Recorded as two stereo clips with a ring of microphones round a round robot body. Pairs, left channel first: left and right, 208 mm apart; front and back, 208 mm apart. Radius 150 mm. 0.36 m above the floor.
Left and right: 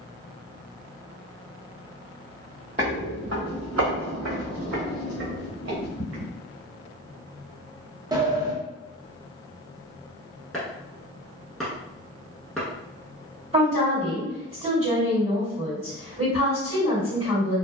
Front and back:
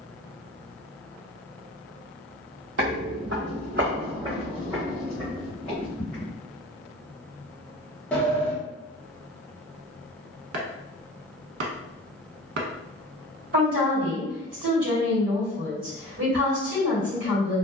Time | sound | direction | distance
2.8 | footsteps | 155° right | 0.7 m
8.1 | a sliding door | 70° right | 0.7 m
10.5 | chopping | straight behind | 0.6 m
13.5 | a woman speaking | 145° right | 1.9 m